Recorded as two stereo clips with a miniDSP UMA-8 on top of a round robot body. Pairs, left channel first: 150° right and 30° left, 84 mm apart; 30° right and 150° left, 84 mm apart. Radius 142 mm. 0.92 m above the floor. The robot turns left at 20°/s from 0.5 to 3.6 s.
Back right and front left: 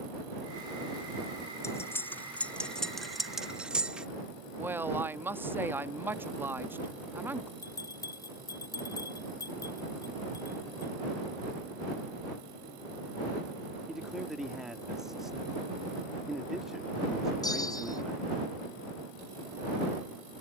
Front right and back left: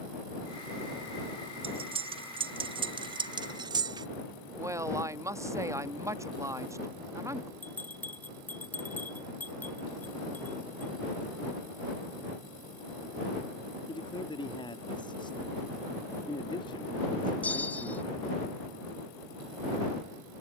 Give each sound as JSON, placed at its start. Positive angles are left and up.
{"t": 1.6, "sound": "cutlery clinking", "azimuth_deg": 150}
{"t": 4.6, "sound": "a woman speaking", "azimuth_deg": 95}
{"t": 7.6, "sound": "a bell", "azimuth_deg": -100}
{"t": 13.9, "sound": "a man speaking", "azimuth_deg": -55}
{"t": 17.4, "sound": "a bell", "azimuth_deg": -105}